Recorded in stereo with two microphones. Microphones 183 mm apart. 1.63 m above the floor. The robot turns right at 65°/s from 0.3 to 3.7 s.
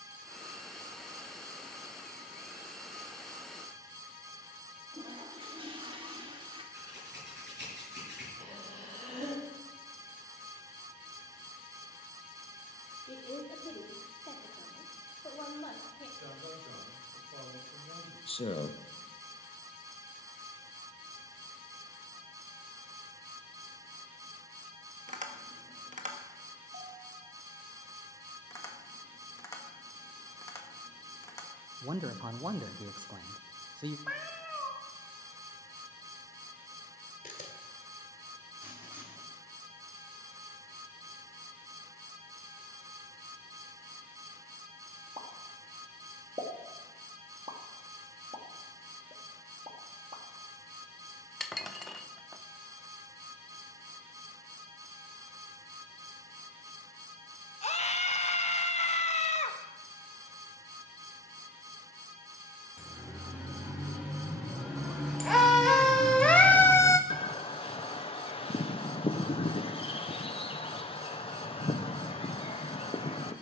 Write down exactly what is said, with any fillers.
It is a pity to set upon it, but one must take it. So. Wonder upon wonder, he exclaimed. So you...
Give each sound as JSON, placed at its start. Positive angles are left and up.
{"t": 4.9, "sound": "a toilet flushing", "side_deg": -25, "distance_m": 1.3}
{"t": 6.7, "sound": "scissors", "side_deg": -70, "distance_m": 8.0}
{"t": 8.4, "sound": "breathing", "side_deg": -45, "distance_m": 4.0}
{"t": 13.1, "sound": "a woman speaking", "side_deg": 30, "distance_m": 3.0}
{"t": 16.2, "sound": "a man speaking", "side_deg": -90, "distance_m": 2.5}
{"t": 18.3, "sound": "a man speaking", "side_deg": 30, "distance_m": 0.7}
{"t": 25.1, "sound": "tapping", "side_deg": -40, "distance_m": 1.3}
{"t": 26.7, "sound": "a bell", "side_deg": -75, "distance_m": 3.0}
{"t": 28.5, "sound": "tapping", "side_deg": 15, "distance_m": 1.6}
{"t": 31.8, "sound": "a man speaking", "side_deg": -25, "distance_m": 0.5}
{"t": 34.1, "sound": "a cat meowing", "side_deg": 0, "distance_m": 1.6}
{"t": 37.2, "sound": "a camera shutter", "side_deg": 45, "distance_m": 1.8}
{"t": 38.6, "sound": "writing", "side_deg": -10, "distance_m": 4.0}
{"t": 45.2, "sound": "a pop", "side_deg": -35, "distance_m": 1.8}
{"t": 51.4, "sound": "dishes clattering", "side_deg": 0, "distance_m": 0.8}
{"t": 57.6, "sound": "a scream", "side_deg": 35, "distance_m": 1.2}
{"t": 62.8, "sound": "a siren", "side_deg": -5, "distance_m": 3.5}
{"t": 67.1, "sound": "a bird", "side_deg": 30, "distance_m": 0.8}